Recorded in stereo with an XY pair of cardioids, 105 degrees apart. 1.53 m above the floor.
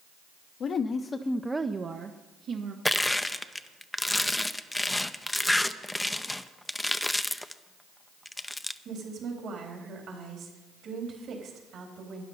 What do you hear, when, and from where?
0.6 s a woman speaking: 60° left, 0.9 m; by 2.8 s 70° right, 1.4 m
2.9 s crushing: 10° left, 0.5 m
8.8 s a woman speaking: 65° right, 4 m